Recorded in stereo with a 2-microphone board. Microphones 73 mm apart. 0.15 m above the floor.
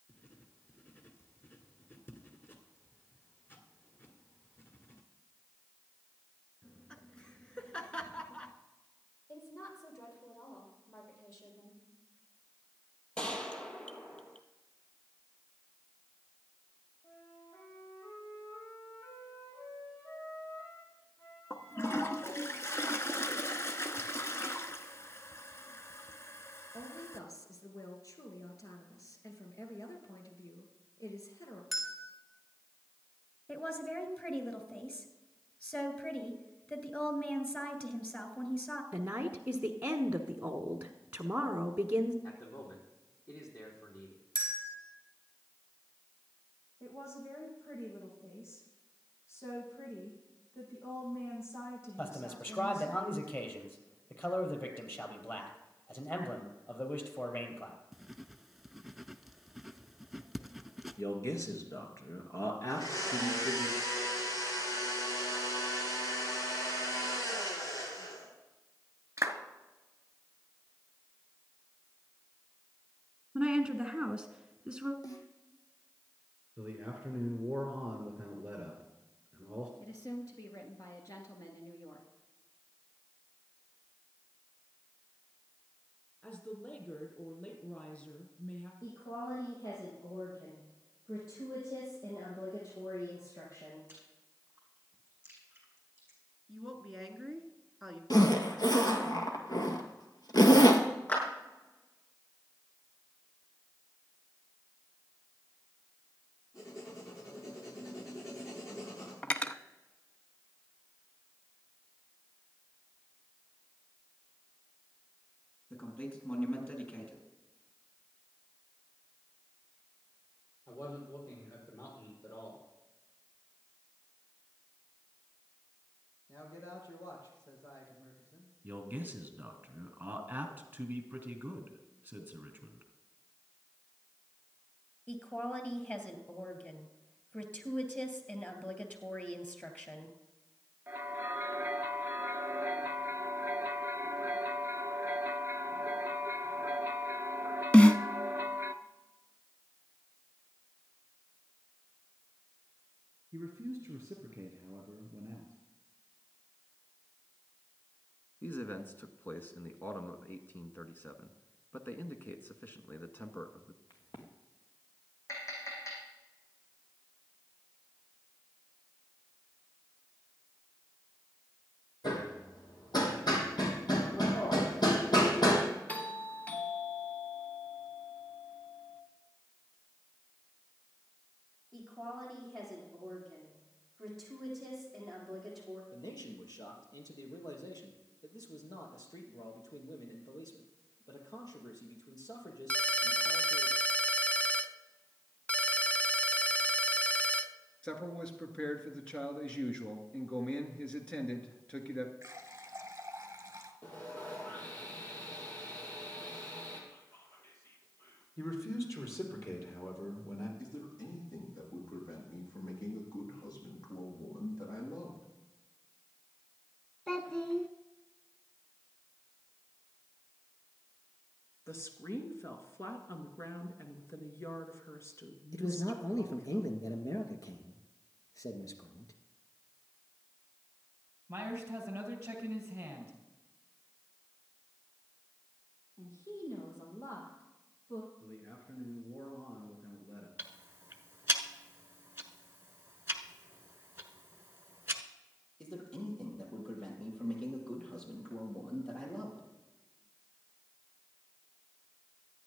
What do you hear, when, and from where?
0.1 s writing: 30° left (ahead or behind), 2.5 m
6.6 s laughter: 15° left (ahead or behind), 1.6 m
9.3 s a woman speaking: 45° left (ahead or behind), 7 m
13.2 s a gunshot: 15° left (ahead or behind), 1.4 m
17.0 s a flute: 60° left (ahead or behind), 6 m
21.5 s a toilet flushing: 40° left (ahead or behind), 1.1 m
26.7 s a woman speaking: 55° left (ahead or behind), 3.5 m
31.7 s a bell: centre (ahead or behind), 1.9 m
33.5 s a woman speaking: 20° left (ahead or behind), 2.5 m
38.9 s a woman speaking: 25° right (ahead or behind), 1.2 m
42.2 s a man speaking: 55° left (ahead or behind), 5.5 m
44.4 s a bell: 60° left (ahead or behind), 3 m
46.8 s a woman speaking: 40° left (ahead or behind), 6.5 m
52.0 s a man speaking: 30° left (ahead or behind), 3.5 m
57.9 s writing: 5° right (ahead or behind), 0.5 m
61.0 s a man speaking: 50° left (ahead or behind), 3 m
62.7 s a blender: 60° left (ahead or behind), 7 m
69.2 s a clap: 40° right (ahead or behind), 1.6 m
73.3 s a woman speaking: 15° right (ahead or behind), 1.5 m
75.0 s a snare drum: 55° left (ahead or behind), 2.0 m
76.6 s a man speaking: 15° right (ahead or behind), 2 m
79.8 s a woman speaking: 55° left (ahead or behind), 2.5 m
86.2 s a woman speaking: 25° left (ahead or behind), 4.5 m
88.8 s a woman speaking: 55° left (ahead or behind), 5 m
93.9 s chewing: 30° right (ahead or behind), 5.5 m
96.5 s a woman speaking: centre (ahead or behind), 1.8 m
98.1 s a zipper: 70° left (ahead or behind), 1.9 m
101.1 s a clap: 30° left (ahead or behind), 6 m
106.5 s writing: 55° left (ahead or behind), 7.5 m
109.2 s cutlery clinking: 20° left (ahead or behind), 0.7 m
115.7 s a man speaking: 30° left (ahead or behind), 5 m
120.7 s a man speaking: 45° left (ahead or behind), 4.5 m
126.3 s a man speaking: 65° left (ahead or behind), 4.5 m
128.6 s a man speaking: 25° right (ahead or behind), 2.0 m
135.1 s a woman speaking: 25° left (ahead or behind), 2.5 m
140.9 s a bell: 30° right (ahead or behind), 0.8 m
147.7 s a snare drum: 20° left (ahead or behind), 0.8 m
153.3 s a man speaking: 40° right (ahead or behind), 3 m
158.4 s a man speaking: 30° left (ahead or behind), 1.2 m
163.9 s a crack: 80° left, 3 m
165.3 s tapping: 55° left (ahead or behind), 6 m
172.0 s hammering: 75° left (ahead or behind), 3.5 m
175.9 s a doorbell: 25° left (ahead or behind), 1.9 m
181.7 s a woman speaking: centre (ahead or behind), 8.5 m
185.9 s a man speaking: 70° left (ahead or behind), 3.5 m
192.7 s a ringtone: 25° left (ahead or behind), 0.9 m
197.8 s a man speaking: 15° left (ahead or behind), 2.5 m
202.2 s a running tap: 40° right (ahead or behind), 1.6 m
203.8 s sawing: 30° left (ahead or behind), 4 m
206.9 s whispering: 40° left (ahead or behind), 3.5 m
208.4 s a man speaking: 45° left (ahead or behind), 4.5 m
210.6 s a man speaking: 70° left (ahead or behind), 6.5 m
217.1 s a child speaking: 10° left (ahead or behind), 0.8 m
221.7 s a woman speaking: 40° left (ahead or behind), 2 m
225.5 s a man speaking: 55° left (ahead or behind), 2 m
231.3 s a man speaking: 30° right (ahead or behind), 4 m
236.0 s a woman speaking: 40° left (ahead or behind), 5.5 m
238.2 s a man speaking: 25° left (ahead or behind), 2.5 m
240.4 s ticking: 30° right (ahead or behind), 1.4 m
245.6 s a man speaking: 15° left (ahead or behind), 5 m